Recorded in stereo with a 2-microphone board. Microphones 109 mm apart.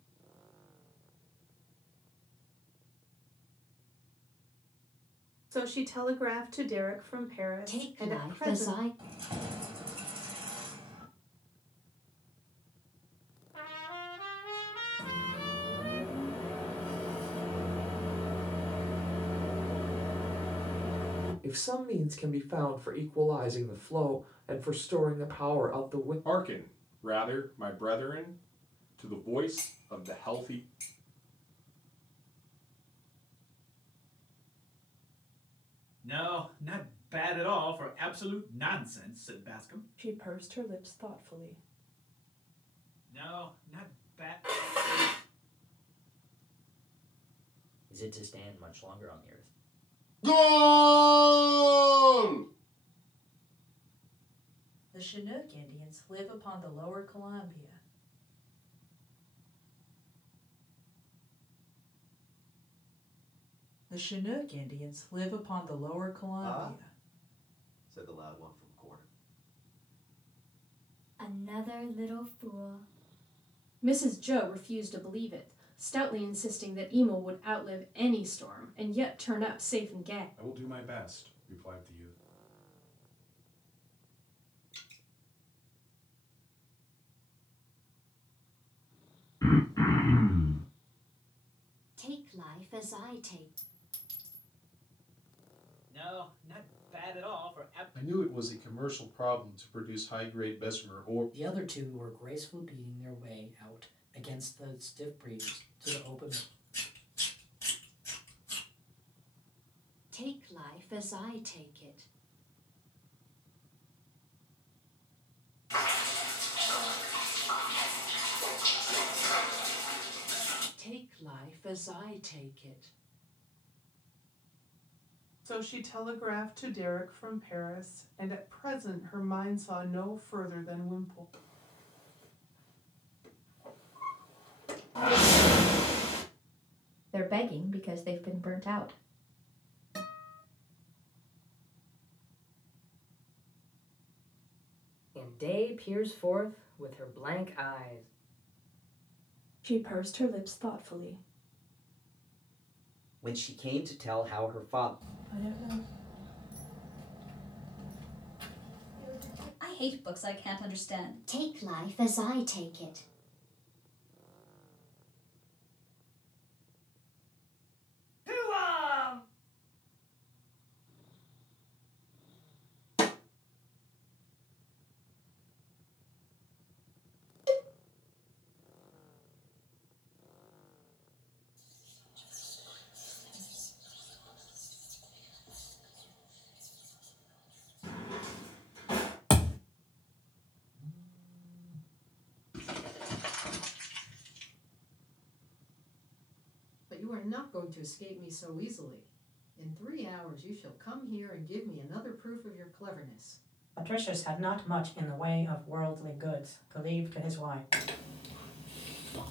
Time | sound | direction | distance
5.5 | a woman speaking | 30° right (ahead or behind) | 0.9 m
7.7 | a woman speaking | 30° left (ahead or behind) | 1.0 m
9.0 | keys jangling | 50° right (ahead or behind) | 0.9 m
13.5 | a trumpet | 55° left (ahead or behind) | 1.5 m
15.0 | a microwave | 25° left (ahead or behind) | 1.5 m
21.4 | a woman speaking | 25° right (ahead or behind) | 0.9 m
26.2 | a man speaking | 40° left (ahead or behind) | 1.9 m
29.6 | cutlery clinking | 65° left (ahead or behind) | 1.4 m
36.0 | a man speaking | 20° right (ahead or behind) | 1.4 m
40.0 | a woman speaking | 20° right (ahead or behind) | 1.1 m
43.1 | a man speaking | 20° left (ahead or behind) | 1.1 m
44.4 | dishes clattering | 15° right (ahead or behind) | 0.9 m
47.9 | a man speaking | 20° right (ahead or behind) | 0.9 m
50.2 | a shout | 45° left (ahead or behind) | 1.2 m
54.9 | a woman speaking | 35° left (ahead or behind) | 2.0 m
63.9 | a woman speaking | 45° left (ahead or behind) | 1.9 m
66.4 | a man speaking | 35° left (ahead or behind) | 1.4 m
71.2 | a woman speaking | 15° right (ahead or behind) | 1.2 m
73.8 | a woman speaking | 10° right (ahead or behind) | 1.1 m
80.4 | a man speaking | 15° right (ahead or behind) | 1.6 m
84.7 | dripping | 25° left (ahead or behind) | 1.9 m
89.4 | throat clearing | 40° left (ahead or behind) | 1.0 m
92.0 | a woman speaking | 20° right (ahead or behind) | 0.8 m
93.6 | a clink | 40° left (ahead or behind) | 1.5 m
95.9 | a man speaking | 30° right (ahead or behind) | 1.0 m
98.0 | a man speaking | 55° left (ahead or behind) | 1.6 m
101.3 | a man speaking | centre (ahead or behind) | 1.4 m
105.4 | chewing | 30° left (ahead or behind) | 1.7 m
110.1 | a woman speaking | 20° right (ahead or behind) | 0.8 m
115.7 | dripping | 35° left (ahead or behind) | 1.9 m
120.8 | a woman speaking | 15° right (ahead or behind) | 1.3 m
125.5 | a woman speaking | 40° left (ahead or behind) | 1.7 m
131.3 | a drawer | 55° left (ahead or behind) | 1.4 m
134.9 | a whoosh | 65° left (ahead or behind) | 0.8 m
137.1 | a woman speaking | 25° right (ahead or behind) | 1.1 m
139.9 | a guitar | 5° right (ahead or behind) | 1.6 m
145.2 | a man speaking | 20° left (ahead or behind) | 0.8 m
149.6 | a woman speaking | 35° left (ahead or behind) | 1.5 m
153.2 | a man speaking | 20° right (ahead or behind) | 0.9 m
155.0 | a child speaking | 45° right (ahead or behind) | 0.9 m
159.6 | a woman speaking | 40° left (ahead or behind) | 2.0 m
161.3 | a woman speaking | 40° left (ahead or behind) | 1.3 m
168.3 | a shout | 20° left (ahead or behind) | 1.5 m
173.0 | a snare drum | 60° left (ahead or behind) | 1.0 m
177.5 | a cowbell | 75° right (ahead or behind) | 0.5 m
181.6 | whispering | 35° left (ahead or behind) | 1.4 m
187.8 | a drawer | 55° left (ahead or behind) | 1.7 m
189.3 | a thud | 45° left (ahead or behind) | 1.0 m
190.8 | a phone buzzing | 10° right (ahead or behind) | 1.2 m
192.5 | crumpling | 10° left (ahead or behind) | 1.3 m
196.9 | a woman speaking | 35° left (ahead or behind) | 1.6 m
203.8 | a man speaking | 35° left (ahead or behind) | 1.8 m
207.7 | chewing | 75° left (ahead or behind) | 0.8 m